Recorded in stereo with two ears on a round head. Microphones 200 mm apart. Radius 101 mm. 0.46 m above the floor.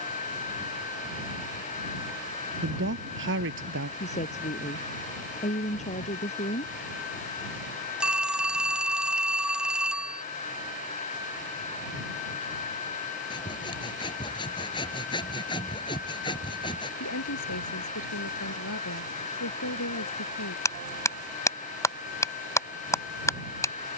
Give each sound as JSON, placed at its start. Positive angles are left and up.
{"t": 2.6, "sound": "a man speaking", "side_deg": -60}
{"t": 4.0, "sound": "a woman speaking", "side_deg": 35}
{"t": 8.0, "sound": "a phone ringing", "side_deg": -5}
{"t": 13.3, "sound": "sawing", "side_deg": 20}
{"t": 17.0, "sound": "a woman speaking", "side_deg": 70}
{"t": 20.6, "sound": "a clap", "side_deg": 15}